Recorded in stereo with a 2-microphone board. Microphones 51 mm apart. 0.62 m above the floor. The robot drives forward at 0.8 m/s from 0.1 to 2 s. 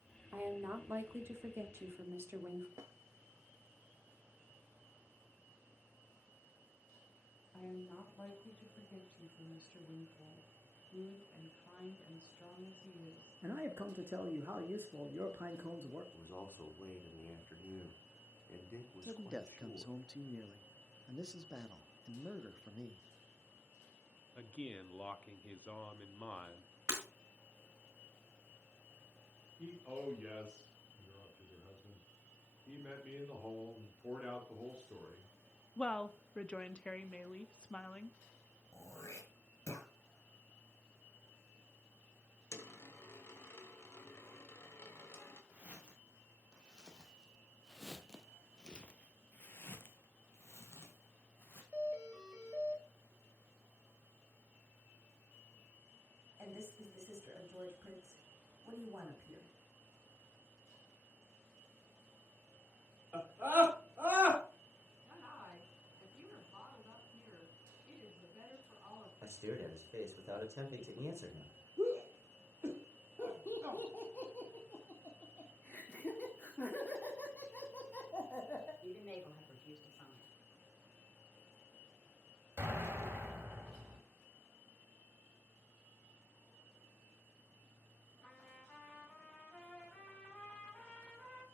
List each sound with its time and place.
0.3 s a woman speaking: 35° right (ahead or behind), 1.5 m; by 2.7 s 50° right (ahead or behind), 1.2 m
2.8 s a snare drum: 75° right (ahead or behind), 0.6 m
7.5 s a woman speaking: 25° left (ahead or behind), 3 m
13.4 s a man speaking: 45° right (ahead or behind), 0.9 m
16.1 s a man speaking: 40° left (ahead or behind), 1.6 m
19.0 s a man speaking: 15° right (ahead or behind), 0.6 m
24.4 s a man speaking: 25° left (ahead or behind), 0.6 m
26.9 s breaking glass: 50° right (ahead or behind), 4 m
29.6 s a man speaking: 20° right (ahead or behind), 1.8 m
35.8 s a woman speaking: 20° left (ahead or behind), 0.5 m
38.7 s throat clearing: 75° left (ahead or behind), 2 m
42.5 s a dropped coin: 55° left (ahead or behind), 1.4 m
45.5 s footsteps: 20° right (ahead or behind), 2.5 m; by 51.6 s 50° left (ahead or behind), 1.7 m
51.7 s a doorbell: 25° right (ahead or behind), 3.5 m
56.4 s a woman speaking: 60° right (ahead or behind), 3 m
63.1 s a scream: 30° right (ahead or behind), 4 m
65.0 s a woman speaking: 25° right (ahead or behind), 5 m
69.2 s a man speaking: 65° right (ahead or behind), 2 m
71.8 s a shout: 55° right (ahead or behind), 1.2 m
73.2 s laughter: 35° left (ahead or behind), 1.9 m
78.8 s a woman speaking: 35° left (ahead or behind), 2.5 m
82.6 s an explosion: 55° right (ahead or behind), 4 m
88.2 s a trumpet: 15° left (ahead or behind), 4.5 m